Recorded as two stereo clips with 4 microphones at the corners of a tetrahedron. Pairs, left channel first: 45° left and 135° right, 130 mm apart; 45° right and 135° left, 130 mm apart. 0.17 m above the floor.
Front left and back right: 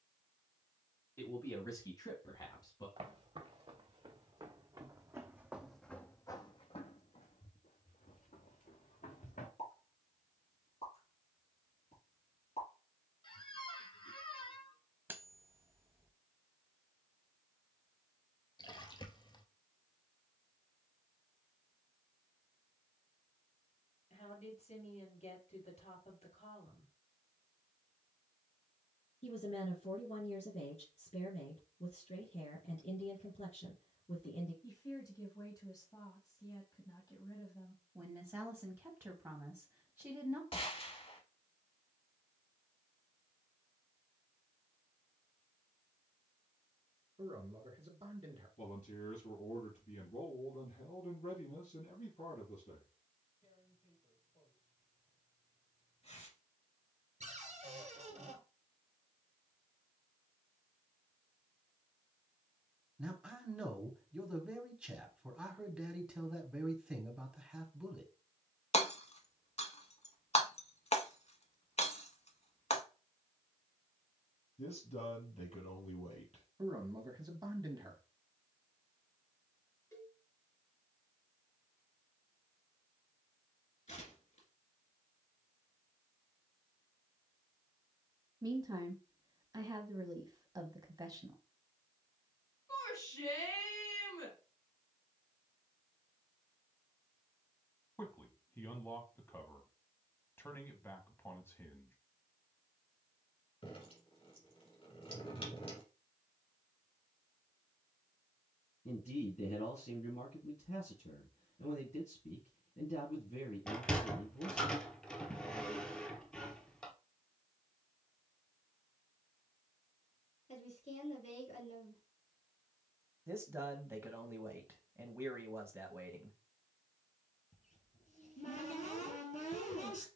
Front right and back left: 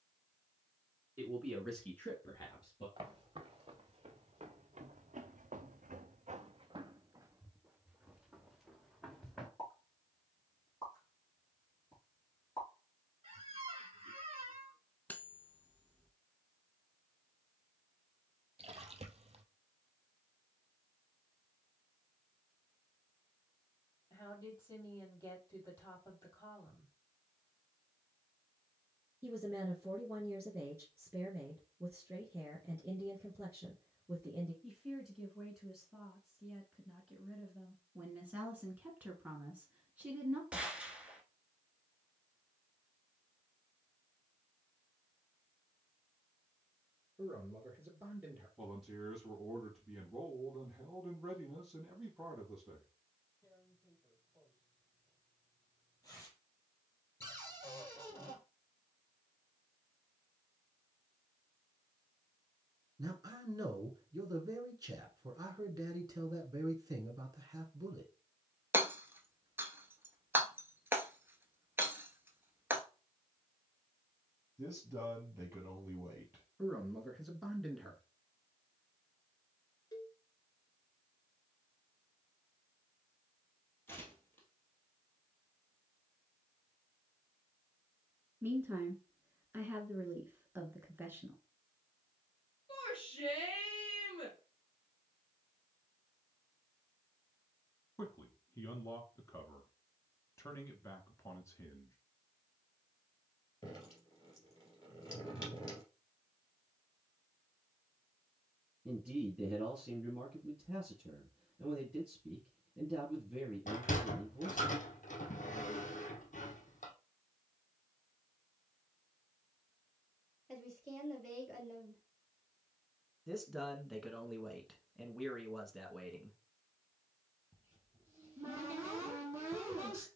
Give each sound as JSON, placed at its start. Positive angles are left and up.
{"t": 1.2, "sound": "a man speaking", "azimuth_deg": 90, "distance_m": 1.3}
{"t": 3.0, "sound": "footsteps", "azimuth_deg": -175, "distance_m": 1.7}
{"t": 9.6, "sound": "a pop", "azimuth_deg": 15, "distance_m": 3.5}
{"t": 13.2, "sound": "a squeak", "azimuth_deg": 90, "distance_m": 0.8}
{"t": 15.1, "sound": "cutlery clinking", "azimuth_deg": -95, "distance_m": 0.7}
{"t": 18.6, "sound": "a splash", "azimuth_deg": 100, "distance_m": 0.6}
{"t": 24.1, "sound": "a woman speaking", "azimuth_deg": 20, "distance_m": 3.5}
{"t": 29.2, "sound": "a woman speaking", "azimuth_deg": 60, "distance_m": 2.5}
{"t": 34.6, "sound": "a woman speaking", "azimuth_deg": 45, "distance_m": 1.6}
{"t": 38.0, "sound": "a woman speaking", "azimuth_deg": -175, "distance_m": 1.2}
{"t": 40.5, "sound": "a gunshot", "azimuth_deg": 60, "distance_m": 1.1}
{"t": 47.2, "sound": "a man speaking", "azimuth_deg": -160, "distance_m": 1.7}
{"t": 48.6, "sound": "a man speaking", "azimuth_deg": 45, "distance_m": 3.0}
{"t": 53.4, "sound": "tearing paper", "azimuth_deg": 15, "distance_m": 3.5}
{"t": 57.2, "sound": "a cupboard door", "azimuth_deg": -115, "distance_m": 1.7}
{"t": 63.0, "sound": "a man speaking", "azimuth_deg": 150, "distance_m": 1.3}
{"t": 68.7, "sound": "hammering", "azimuth_deg": 65, "distance_m": 0.8}
{"t": 74.6, "sound": "a man speaking", "azimuth_deg": 55, "distance_m": 2.5}
{"t": 76.6, "sound": "a man speaking", "azimuth_deg": -135, "distance_m": 1.5}
{"t": 79.9, "sound": "a cowbell", "azimuth_deg": -10, "distance_m": 1.5}
{"t": 83.9, "sound": "tearing paper", "azimuth_deg": 25, "distance_m": 1.7}
{"t": 88.4, "sound": "a woman speaking", "azimuth_deg": -165, "distance_m": 1.3}
{"t": 92.7, "sound": "a shout", "azimuth_deg": -10, "distance_m": 1.6}
{"t": 98.0, "sound": "a man speaking", "azimuth_deg": -10, "distance_m": 1.3}
{"t": 103.6, "sound": "dripping", "azimuth_deg": 10, "distance_m": 2.5}
{"t": 108.8, "sound": "a man speaking", "azimuth_deg": 55, "distance_m": 3.0}
{"t": 113.7, "sound": "a sliding door", "azimuth_deg": -40, "distance_m": 0.9}
{"t": 120.5, "sound": "a woman speaking", "azimuth_deg": 45, "distance_m": 3.5}
{"t": 123.3, "sound": "a man speaking", "azimuth_deg": -130, "distance_m": 1.1}
{"t": 127.5, "sound": "a cupboard door", "azimuth_deg": 60, "distance_m": 2.5}